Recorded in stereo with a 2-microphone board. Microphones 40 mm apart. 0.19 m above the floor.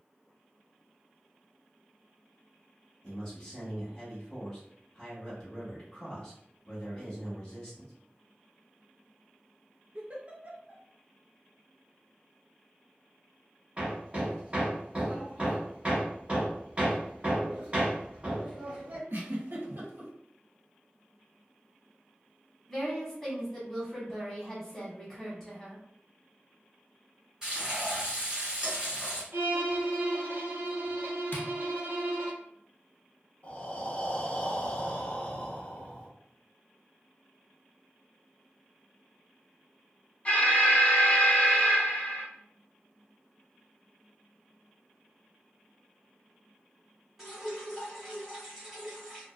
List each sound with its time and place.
3.0 s a man speaking: 15° left (ahead or behind), 1.0 m
9.9 s a giggle: 35° right (ahead or behind), 0.5 m
13.8 s hammering: 30° right (ahead or behind), 1.0 m
19.1 s a giggle: 65° right (ahead or behind), 0.9 m
22.7 s a woman speaking: 15° left (ahead or behind), 1.3 m
27.4 s frying: 15° right (ahead or behind), 1.9 m
29.3 s a violin: 65° right (ahead or behind), 0.7 m
31.3 s tapping: 60° left (ahead or behind), 0.6 m
33.4 s breathing: 35° left (ahead or behind), 0.7 m
40.2 s an alarm: 30° left (ahead or behind), 0.8 m
47.2 s dripping: centre (ahead or behind), 1.6 m